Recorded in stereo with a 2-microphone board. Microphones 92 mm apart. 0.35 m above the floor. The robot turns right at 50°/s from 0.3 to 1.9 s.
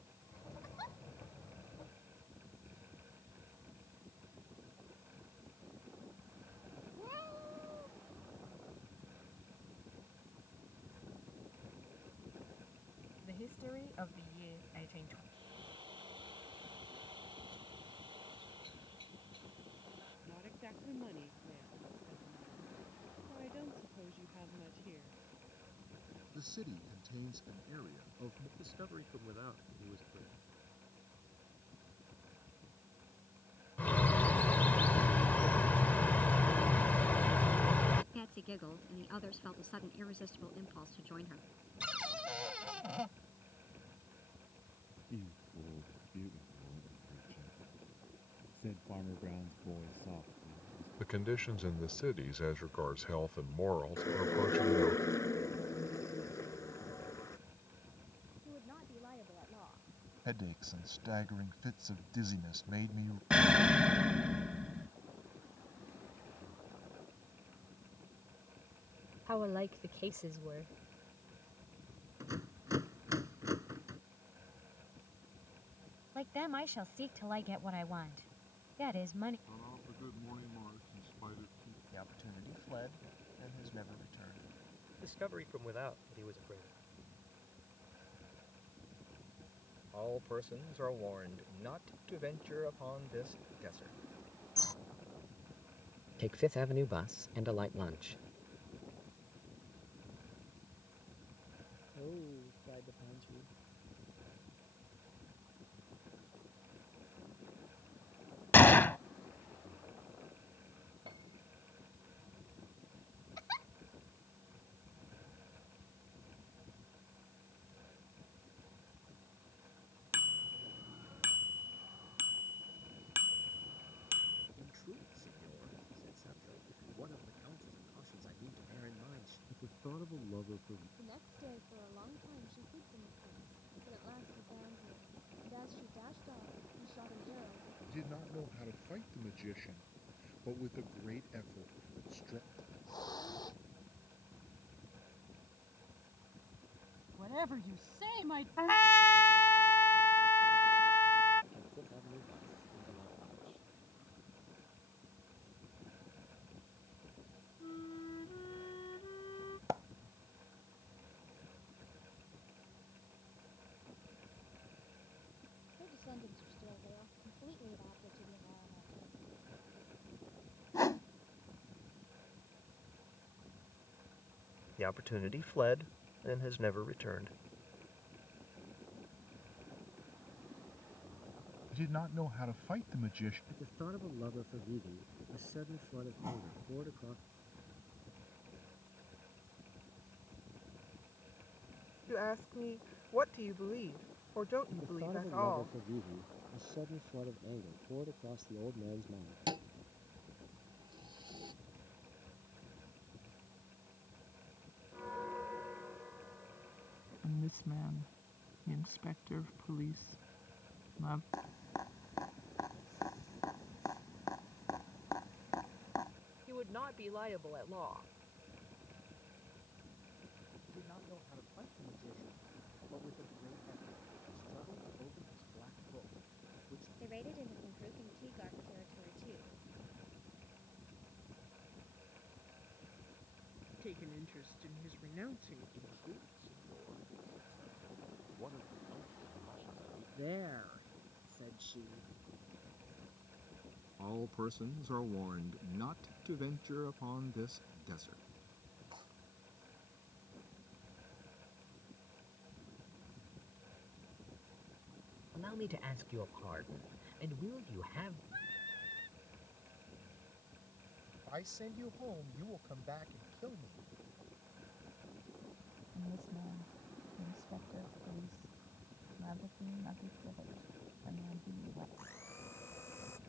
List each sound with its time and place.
0.6 s a giggle: 35° left (ahead or behind); by 1.0 s 50° left (ahead or behind)
7.0 s a cat meowing: 40° right (ahead or behind)
13.2 s a woman speaking: 25° left (ahead or behind)
15.3 s frying: 65° right (ahead or behind)
20.3 s a woman speaking: 15° right (ahead or behind)
26.3 s a man speaking: 60° right (ahead or behind)
28.6 s a man speaking: 75° right (ahead or behind)
33.8 s a bird: 20° left (ahead or behind)
38.1 s a woman speaking: 15° left (ahead or behind)
41.8 s a cupboard door: 15° right (ahead or behind)
45.1 s a man speaking: 20° left (ahead or behind)
51.0 s a man speaking: 10° left (ahead or behind)
54.0 s a whoosh: 35° left (ahead or behind)
58.5 s a woman speaking: 5° right (ahead or behind)
60.2 s a man speaking: 55° right (ahead or behind)
63.3 s an explosion: 15° right (ahead or behind)
69.3 s a woman speaking: 35° right (ahead or behind)
72.2 s a rattle: 40° right (ahead or behind)
76.2 s a woman speaking: 25° right (ahead or behind)
79.5 s a man speaking: 70° left (ahead or behind)
81.9 s a man speaking: 55° left (ahead or behind)
85.0 s a man speaking: 15° right (ahead or behind)
89.9 s a man speaking: 15° right (ahead or behind)
94.6 s a bird: 45° left (ahead or behind)
96.2 s a man speaking: 10° right (ahead or behind)
101.9 s a man speaking: 75° left (ahead or behind)
108.5 s a gunshot: 25° left (ahead or behind)
111.1 s a piano: 65° right (ahead or behind)
113.4 s a giggle: 45° left (ahead or behind)
120.1 s a bicycle bell: 25° right (ahead or behind)
124.6 s a man speaking: 40° right (ahead or behind)
129.5 s a man speaking: 20° left (ahead or behind)
131.0 s a woman speaking: 60° right (ahead or behind)
137.9 s a man speaking: centre (ahead or behind)
142.5 s a hiss: 50° left (ahead or behind)
147.2 s a woman speaking: 55° right (ahead or behind)
148.6 s a trumpet: 30° left (ahead or behind)
151.5 s a man speaking: centre (ahead or behind)
157.6 s a flute: 80° left
159.7 s a splash: 40° right (ahead or behind)
165.8 s a woman speaking: 85° left
170.7 s a whoosh: 40° left (ahead or behind)
174.8 s a man speaking: 25° left (ahead or behind)
181.7 s a man speaking: 15° right (ahead or behind)
183.5 s a man speaking: 30° right (ahead or behind)
186.2 s a whoosh: 35° right (ahead or behind)
192.1 s a woman speaking: 25° left (ahead or behind)
194.7 s a man speaking: 55° right (ahead or behind)
199.5 s a thud: 60° right (ahead or behind)
204.9 s a bell: 15° right (ahead or behind)
207.2 s a woman speaking: 25° left (ahead or behind)
211.3 s dripping: 40° left (ahead or behind)
216.5 s a woman speaking: 20° right (ahead or behind)
220.7 s a man speaking: 15° left (ahead or behind)
227.0 s a woman speaking: 5° right (ahead or behind)
233.8 s a woman speaking: 15° right (ahead or behind)
235.7 s a man speaking: 20° right (ahead or behind)
240.2 s a woman speaking: 75° right (ahead or behind)
244.0 s a man speaking: 55° right (ahead or behind)
248.9 s tearing paper: 65° right (ahead or behind)
255.3 s a man speaking: 25° right (ahead or behind)
258.3 s singing: 65° right (ahead or behind)
261.3 s a man speaking: 50° right (ahead or behind)
265.9 s a woman speaking: 50° right (ahead or behind)
272.0 s a blender: 25° left (ahead or behind)